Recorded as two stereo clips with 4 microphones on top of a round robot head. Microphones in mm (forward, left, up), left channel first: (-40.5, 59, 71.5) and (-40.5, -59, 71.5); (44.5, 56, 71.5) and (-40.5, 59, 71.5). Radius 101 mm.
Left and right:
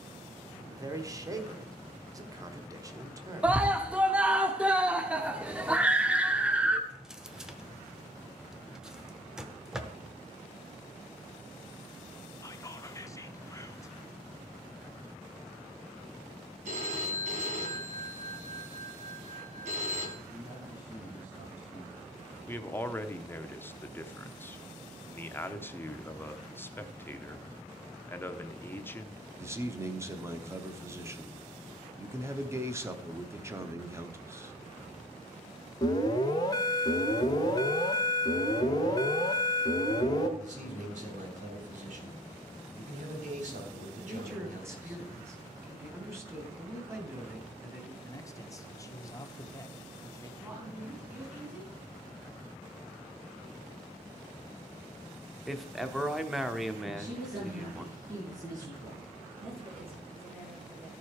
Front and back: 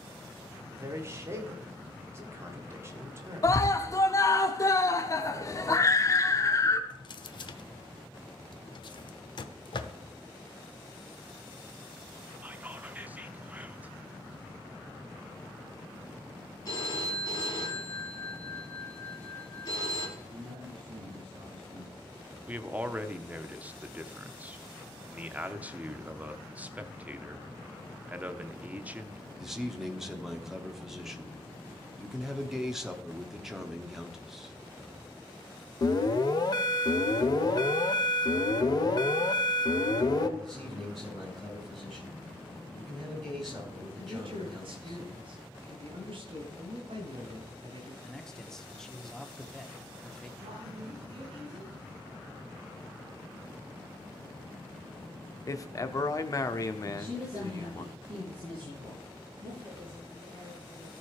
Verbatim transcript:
Very shaken. It's a contradiction in terms. Vai, astronauta! We have already noticed the difference in the attitude of a spectator and of an agent. This evening, said my clever physician, you can have a gay supper with the charming countess. This evening, said my clever physician, you can have a gay supper with the charming countess. Experience can be understood only by noting that in the next instant she was off the bed. If ever I marry a man, he was unhappy. He was miserable.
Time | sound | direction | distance
0.7 | a man speaking | 140° right | 1.5 m
3.4 | a scream | 15° right | 1.0 m
6.9 | a drawer | 5° right | 0.8 m
12.4 | whispering | 125° left | 0.9 m
16.6 | a phone ringing | 60° right | 2 m
20.2 | a man speaking | 160° right | 4.5 m
22.5 | a man speaking | 135° left | 0.9 m
29.4 | a man speaking | 105° right | 1.1 m
35.8 | an alarm | 35° left | 1.2 m
40.4 | a man speaking | 90° right | 3.5 m
44.0 | a man speaking | 155° right | 3.5 m
48.0 | a man speaking | 75° left | 1.2 m
50.4 | a woman speaking | 160° right | 4.5 m
55.5 | a man speaking | straight ahead | 0.9 m
56.9 | a woman speaking | 150° right | 6 m
59.4 | a woman speaking | 130° right | 6 m